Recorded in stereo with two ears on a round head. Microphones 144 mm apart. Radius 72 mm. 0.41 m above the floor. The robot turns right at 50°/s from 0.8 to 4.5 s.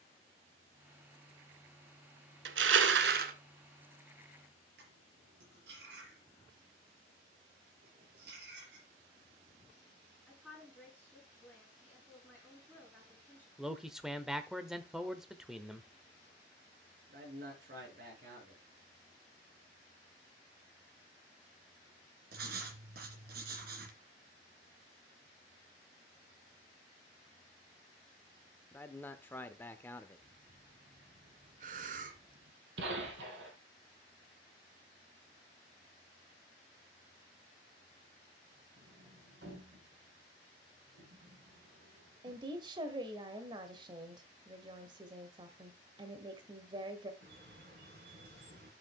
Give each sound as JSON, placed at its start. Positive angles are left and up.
{"t": 2.5, "sound": "crushing", "azimuth_deg": -100, "distance_m": 1.1}
{"t": 4.8, "sound": "cutlery clinking", "side_deg": -70, "distance_m": 4.5}
{"t": 10.3, "sound": "a woman speaking", "side_deg": -10, "distance_m": 5.0}
{"t": 13.6, "sound": "a man speaking", "side_deg": 0, "distance_m": 0.9}
{"t": 17.1, "sound": "a man speaking", "side_deg": -55, "distance_m": 6.5}
{"t": 22.3, "sound": "writing", "side_deg": -65, "distance_m": 3.0}
{"t": 28.7, "sound": "a man speaking", "side_deg": 15, "distance_m": 0.7}
{"t": 30.2, "sound": "breathing", "side_deg": -50, "distance_m": 1.0}
{"t": 32.8, "sound": "a gunshot", "side_deg": -90, "distance_m": 4.0}
{"t": 38.8, "sound": "a sliding door", "side_deg": -70, "distance_m": 4.0}
{"t": 42.2, "sound": "a woman speaking", "side_deg": -25, "distance_m": 1.5}
{"t": 47.2, "sound": "a squeak", "side_deg": -60, "distance_m": 9.0}